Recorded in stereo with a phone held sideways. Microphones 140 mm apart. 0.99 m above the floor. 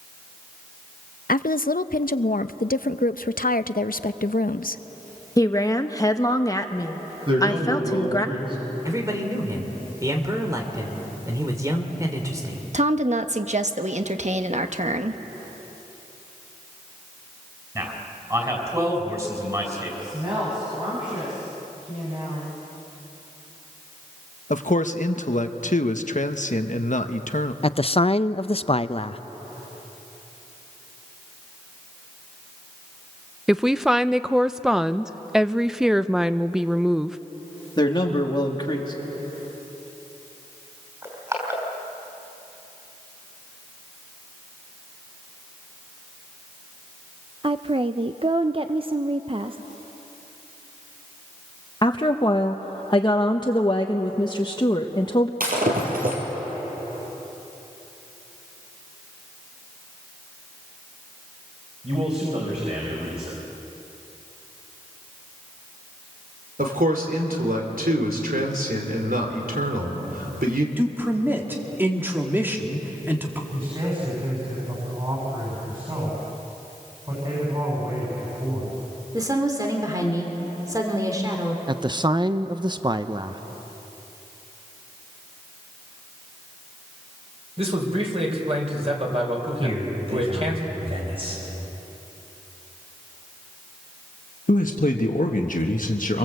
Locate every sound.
1.3 s a woman speaking: 70° left (ahead or behind), 0.7 m
5.4 s a woman speaking: 25° left (ahead or behind), 1.2 m
7.3 s a man speaking: 35° right (ahead or behind), 8 m
8.8 s a man speaking: 20° right (ahead or behind), 3 m
12.7 s a woman speaking: 50° right (ahead or behind), 1.1 m
17.8 s a man speaking: 25° right (ahead or behind), 5 m
20.0 s a woman speaking: 30° right (ahead or behind), 9 m
24.5 s a man speaking: 55° left (ahead or behind), 1.1 m
27.6 s a man speaking: 40° left (ahead or behind), 0.5 m
33.5 s a woman speaking: 5° right (ahead or behind), 0.5 m
37.8 s a man speaking: 30° left (ahead or behind), 2.5 m
41.0 s crushing: 20° right (ahead or behind), 5 m
47.4 s a woman speaking: 35° right (ahead or behind), 0.5 m
51.8 s a woman speaking: 30° left (ahead or behind), 1.0 m
55.4 s breaking glass: 70° right (ahead or behind), 4.5 m
61.8 s a man speaking: 40° right (ahead or behind), 5 m
66.6 s a man speaking: 75° right (ahead or behind), 3.5 m
70.8 s a man speaking: 15° right (ahead or behind), 2.5 m
73.5 s a man speaking: 35° right (ahead or behind), 6.5 m
79.1 s a woman speaking: 25° right (ahead or behind), 3 m
81.7 s a man speaking: 30° right (ahead or behind), 0.7 m
87.6 s a man speaking: 40° right (ahead or behind), 4.5 m
89.6 s a man speaking: 40° right (ahead or behind), 6.5 m
94.5 s a man speaking: 65° left (ahead or behind), 1.3 m